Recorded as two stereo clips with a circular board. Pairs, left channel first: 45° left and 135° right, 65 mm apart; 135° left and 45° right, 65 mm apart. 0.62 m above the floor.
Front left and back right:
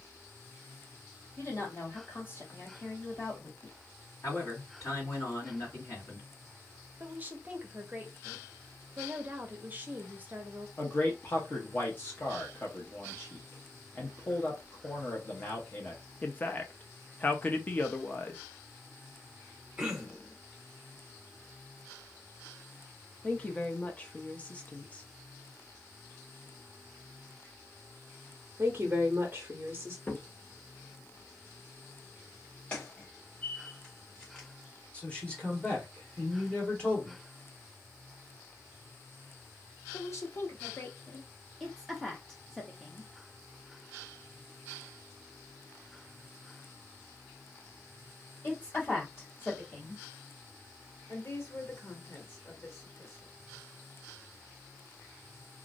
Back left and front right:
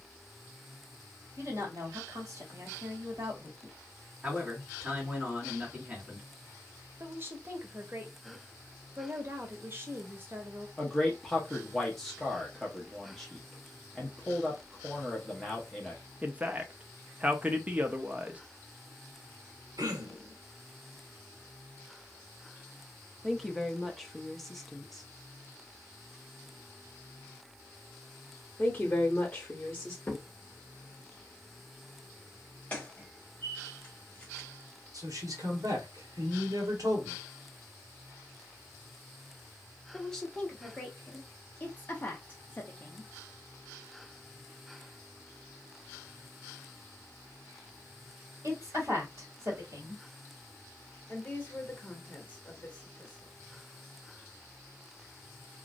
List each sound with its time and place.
1.4 s a woman speaking: 5° right, 2.0 m
4.2 s a man speaking: 20° left, 2 m
7.0 s a woman speaking: 85° right, 0.8 m
10.8 s a man speaking: 55° left, 0.8 m
16.2 s a man speaking: 5° left, 0.6 m
19.8 s throat clearing: 55° right, 0.8 m
23.2 s a woman speaking: 55° left, 0.6 m
28.6 s a woman speaking: 165° right, 0.9 m
30.1 s a crack: 90° left, 1.1 m
34.9 s a man speaking: 25° right, 1.2 m
39.9 s a woman speaking: 55° left, 1.2 m
41.6 s a woman speaking: 125° left, 0.7 m
48.4 s a woman speaking: straight ahead, 2 m
51.1 s a woman speaking: 75° left, 1.4 m